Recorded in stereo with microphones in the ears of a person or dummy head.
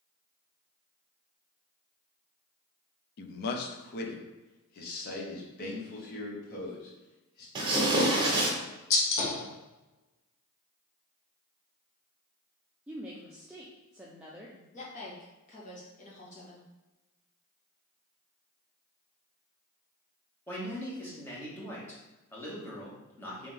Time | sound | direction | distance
3.2 | a man speaking | 55° left (ahead or behind) | 0.5 m
7.5 | tearing paper | 30° right (ahead or behind) | 1.4 m
8.9 | a gunshot | 70° left (ahead or behind) | 1.5 m
12.9 | a woman speaking | 10° right (ahead or behind) | 0.5 m
14.7 | a woman speaking | 35° left (ahead or behind) | 1.6 m
20.5 | a man speaking | 10° left (ahead or behind) | 1.5 m